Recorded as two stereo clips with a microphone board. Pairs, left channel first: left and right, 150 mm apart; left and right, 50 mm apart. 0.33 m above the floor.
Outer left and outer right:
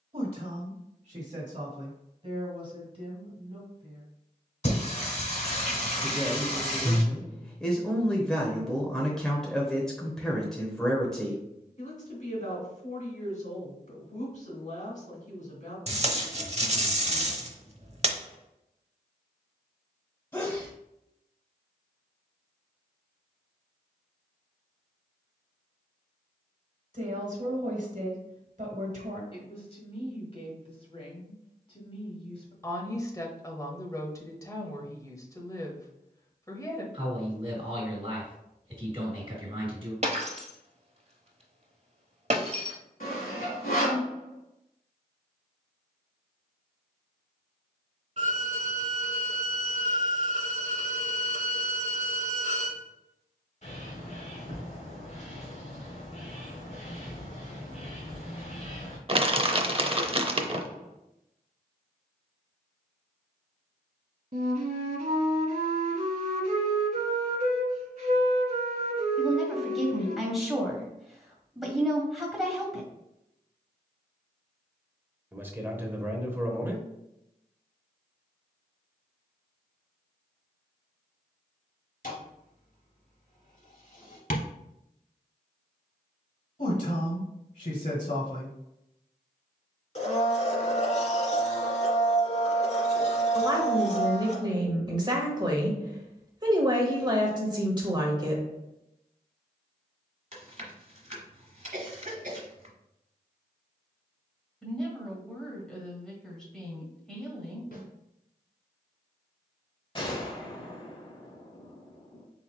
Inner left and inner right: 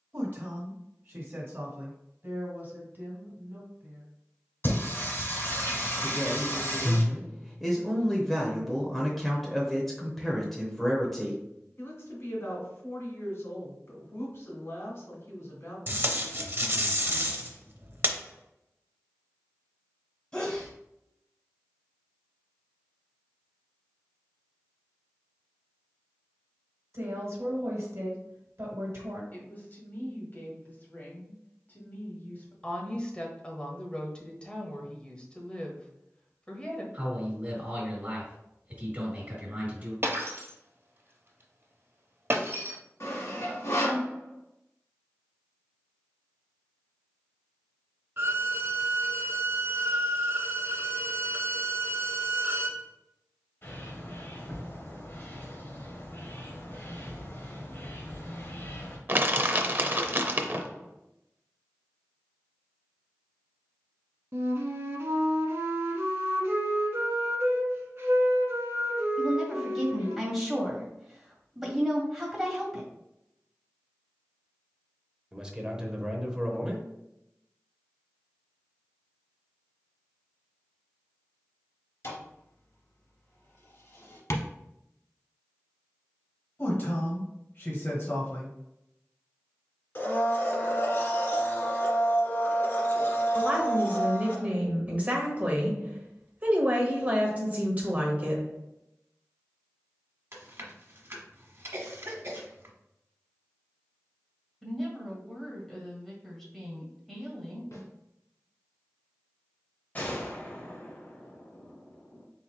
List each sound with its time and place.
0.1 s a man speaking: 40° right (ahead or behind), 1.3 m; by 2.0 s 35° right (ahead or behind), 1.6 m
2.2 s a woman speaking: 35° right (ahead or behind), 2 m
4.6 s singing: 45° left (ahead or behind), 2.5 m
6.0 s a man speaking: 5° left (ahead or behind), 0.9 m
11.8 s a woman speaking: 55° left (ahead or behind), 2.5 m
15.9 s tape being pulled: 45° right (ahead or behind), 0.8 m
20.3 s a sneeze: 25° left (ahead or behind), 1.6 m
26.9 s a woman speaking: 50° right (ahead or behind), 1.4 m
29.3 s a woman speaking: 40° left (ahead or behind), 1.7 m
32.6 s a woman speaking: 20° left (ahead or behind), 1.1 m
36.9 s a man speaking: 35° right (ahead or behind), 2.0 m
40.0 s breaking glass: 45° right (ahead or behind), 1.4 m
43.0 s sawing: 65° left (ahead or behind), 2 m
48.2 s a violin: 50° right (ahead or behind), 0.7 m
53.6 s a bird: 45° left (ahead or behind), 1.1 m
59.1 s crushing: 35° right (ahead or behind), 0.5 m
64.3 s a flute: 55° right (ahead or behind), 0.8 m
69.2 s a woman speaking: centre (ahead or behind), 1.7 m
75.3 s a man speaking: 15° right (ahead or behind), 0.8 m
82.0 s a thud: 60° left (ahead or behind), 2 m
84.3 s tapping: 65° left (ahead or behind), 0.7 m
86.6 s a man speaking: 50° left (ahead or behind), 1.2 m
90.0 s a blender: 45° left (ahead or behind), 1.8 m
93.3 s a woman speaking: 30° right (ahead or behind), 1.3 m
100.3 s chewing: 45° right (ahead or behind), 1.3 m
101.7 s a cough: 55° right (ahead or behind), 1.5 m
104.6 s a woman speaking: 5° left (ahead or behind), 1.8 m
107.7 s a snare drum: 70° left (ahead or behind), 2 m
110.0 s a gunshot: 30° left (ahead or behind), 1.1 m